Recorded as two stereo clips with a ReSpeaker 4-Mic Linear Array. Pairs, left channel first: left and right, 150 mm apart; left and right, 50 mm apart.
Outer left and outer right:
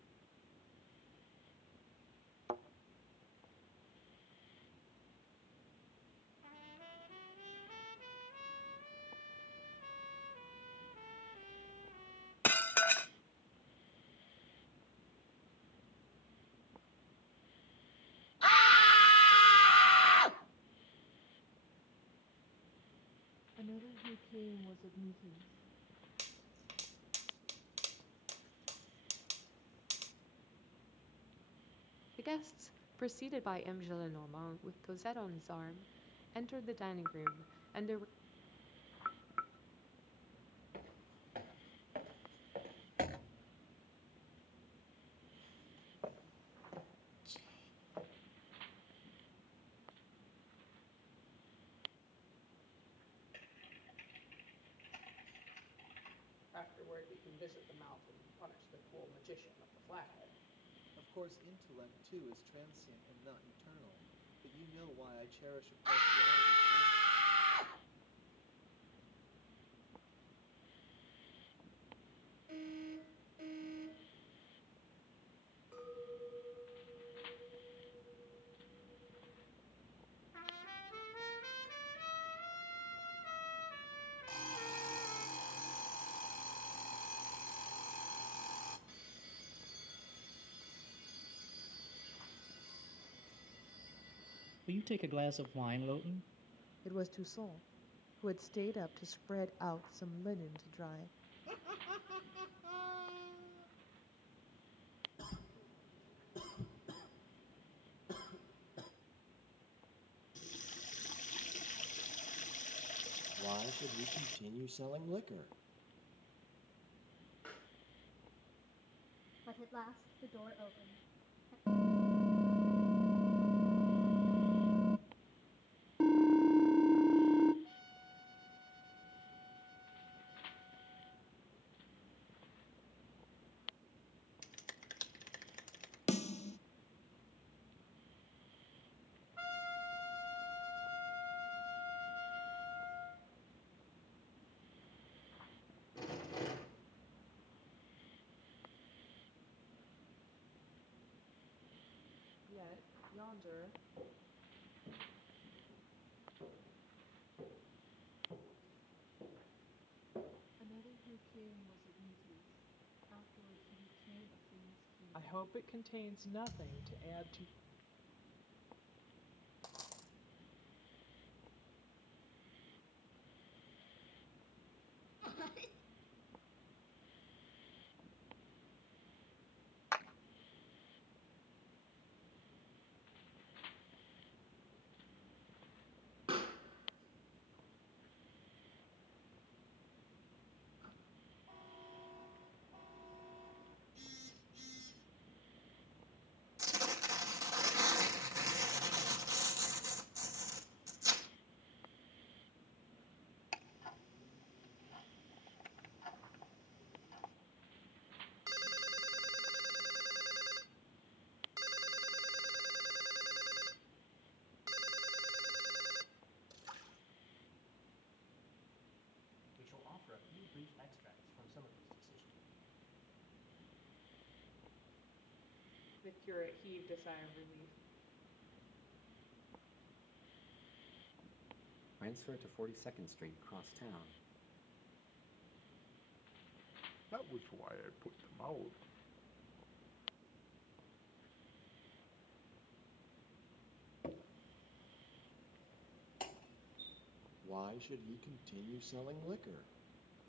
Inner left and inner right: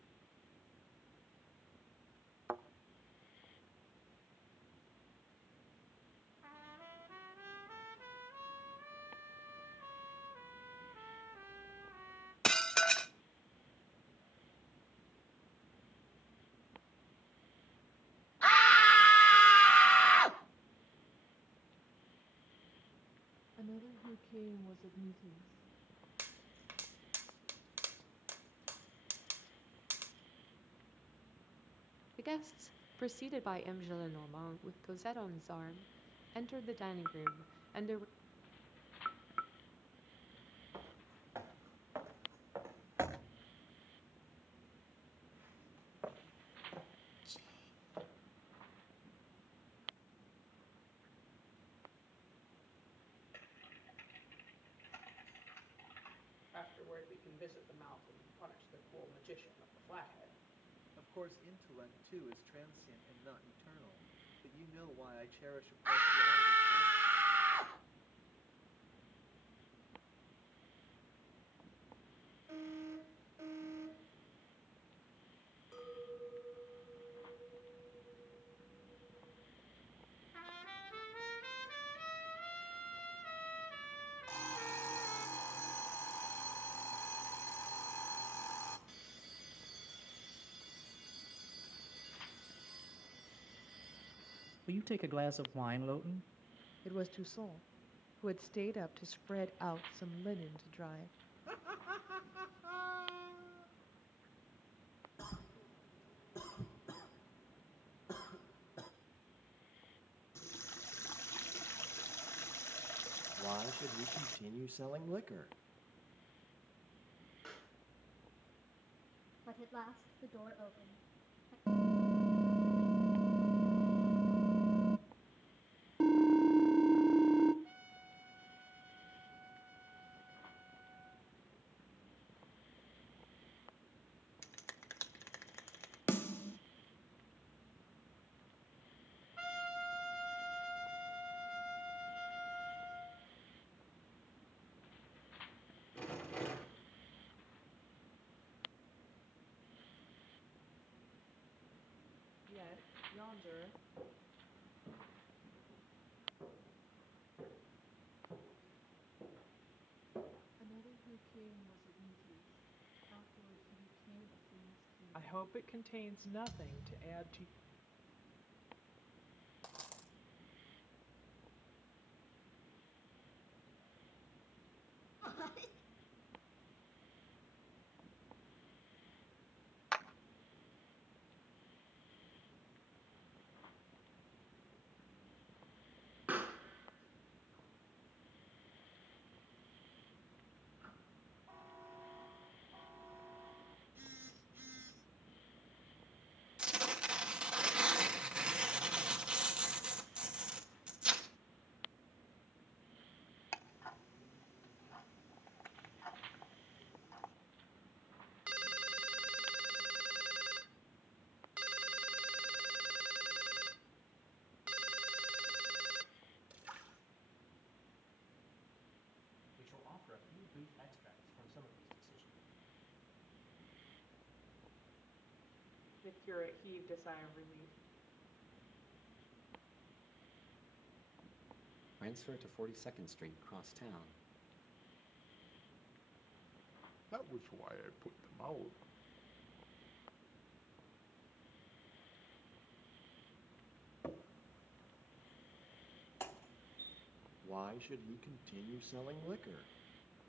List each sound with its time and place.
2.5 s a thud: 45° right (ahead or behind), 0.8 m
6.4 s a trumpet: 55° right (ahead or behind), 1.9 m
12.4 s dishes clattering: 15° left (ahead or behind), 0.6 m
18.4 s a scream: 40° left (ahead or behind), 0.8 m
23.6 s a woman speaking: 15° left (ahead or behind), 1.3 m
26.2 s a pop: 50° right (ahead or behind), 1.1 m
32.2 s a woman speaking: centre (ahead or behind), 0.9 m
37.0 s knocking: 10° right (ahead or behind), 0.6 m
40.7 s footsteps: 75° right (ahead or behind), 8 m; by 48.1 s 5° right (ahead or behind), 5 m
47.2 s whispering: 5° left (ahead or behind), 4.5 m
53.3 s typing on a keyboard: 60° left (ahead or behind), 4 m
56.5 s a woman speaking: 25° left (ahead or behind), 6 m
61.0 s a man speaking: 40° right (ahead or behind), 2 m
65.8 s a scream: 40° right (ahead or behind), 3.5 m
72.5 s an alarm: 75° right (ahead or behind), 5.5 m
75.7 s a clink: 10° right (ahead or behind), 2.5 m
80.3 s a trumpet: 20° left (ahead or behind), 5 m
84.3 s an alarm clock: 75° left (ahead or behind), 3 m
88.9 s a bell: 10° right (ahead or behind), 3 m
94.7 s a man speaking: 55° right (ahead or behind), 0.9 m
96.8 s a woman speaking: 20° left (ahead or behind), 0.6 m
101.5 s laughter: 50° right (ahead or behind), 2.5 m
105.2 s a cough: 65° left (ahead or behind), 1.2 m
110.3 s a running tap: 60° left (ahead or behind), 0.6 m
113.4 s a man speaking: 40° right (ahead or behind), 1.1 m
117.4 s a pop: 10° left (ahead or behind), 4 m
119.5 s a woman speaking: 5° left (ahead or behind), 1.7 m
121.7 s typing on a keyboard: 5° right (ahead or behind), 0.9 m
127.6 s a trumpet: 30° right (ahead or behind), 4 m
134.4 s a finger snap: 60° left (ahead or behind), 1.2 m
136.1 s a snare drum: 50° left (ahead or behind), 0.7 m
139.4 s a trumpet: 15° right (ahead or behind), 6.5 m
145.9 s a rattle: 30° left (ahead or behind), 9 m
152.5 s a woman speaking: 30° right (ahead or behind), 2.5 m
154.0 s footsteps: 45° right (ahead or behind), 7 m; by 160.4 s 10° right (ahead or behind), 14.5 m
160.6 s a woman speaking: centre (ahead or behind), 2.5 m
165.1 s a woman speaking: 30° left (ahead or behind), 1.4 m
166.5 s a thud: 20° right (ahead or behind), 1.6 m
169.6 s a dropped coin: 25° left (ahead or behind), 2.5 m
175.2 s laughter: 65° left (ahead or behind), 1.8 m
179.9 s a clap: 15° left (ahead or behind), 1.1 m
186.3 s a pop: 35° right (ahead or behind), 4.5 m
191.5 s a buzzer: 45° right (ahead or behind), 7.5 m
193.9 s a phone buzzing: 45° right (ahead or behind), 5.5 m
196.6 s tearing paper: 20° right (ahead or behind), 2 m
203.5 s ticking: 60° left (ahead or behind), 1.0 m
208.5 s a ringtone: 25° right (ahead or behind), 0.7 m
216.5 s a splash: 25° right (ahead or behind), 4.5 m
219.6 s a man speaking: centre (ahead or behind), 6.5 m
226.0 s a woman speaking: 80° left, 3.5 m
232.0 s a man speaking: 15° left (ahead or behind), 1.6 m
237.1 s a man speaking: 10° left (ahead or behind), 0.8 m
244.0 s a crack: 65° left (ahead or behind), 2 m
247.4 s a man speaking: 35° right (ahead or behind), 1.5 m